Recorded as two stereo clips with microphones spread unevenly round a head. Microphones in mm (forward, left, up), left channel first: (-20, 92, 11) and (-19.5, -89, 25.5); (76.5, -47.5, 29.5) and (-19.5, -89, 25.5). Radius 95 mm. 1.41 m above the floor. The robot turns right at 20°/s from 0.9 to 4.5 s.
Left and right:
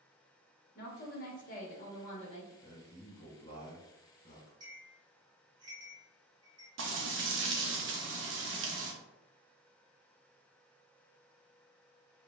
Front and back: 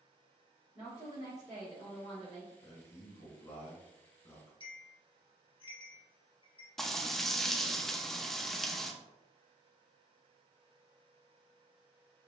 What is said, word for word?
Not till the next day that Mona Wanda went. Uh, nu opladen. Ja.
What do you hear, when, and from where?
0.8 s a woman speaking: 125° left, 1.3 m; by 2.5 s 155° left, 1.3 m
2.6 s a man speaking: 10° left, 1.7 m; by 4.5 s 50° left, 1.7 m
4.6 s a bell: 20° right, 1.1 m
6.8 s frying: 65° right, 0.6 m